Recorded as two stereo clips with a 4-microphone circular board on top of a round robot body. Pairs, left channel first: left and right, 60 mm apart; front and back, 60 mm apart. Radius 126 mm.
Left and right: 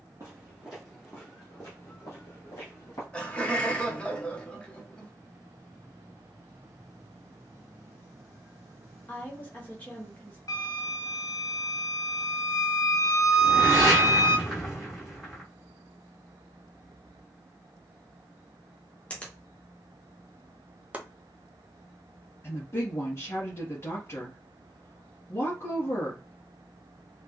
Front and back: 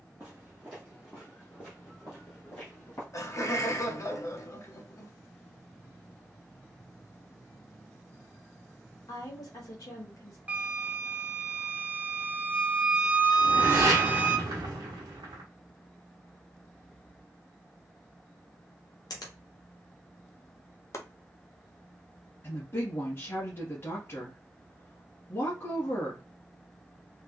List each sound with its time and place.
0.2 s footsteps: 130° right, 1.1 m; by 3.0 s 50° left, 1.9 m
3.1 s laughter: 25° left, 1.3 m
9.1 s a woman speaking: 30° left, 1.7 m
10.5 s a flute: 110° left, 0.6 m
13.4 s a whoosh: 175° right, 0.9 m
19.1 s a finger snap: 20° left, 0.8 m
20.9 s chopping: 25° right, 0.9 m
22.4 s a woman speaking: 50° left, 1.8 m